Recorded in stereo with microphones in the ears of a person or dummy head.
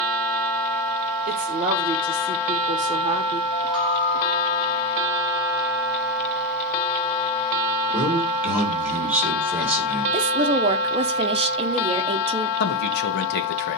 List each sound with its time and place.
1.3 s a woman speaking: 35° right (ahead or behind), 1.1 m
3.5 s a chime: centre (ahead or behind), 5 m
7.9 s a man speaking: 10° right (ahead or behind), 2.5 m
10.1 s a woman speaking: 30° right (ahead or behind), 1.1 m
12.6 s a man speaking: 60° left (ahead or behind), 1.4 m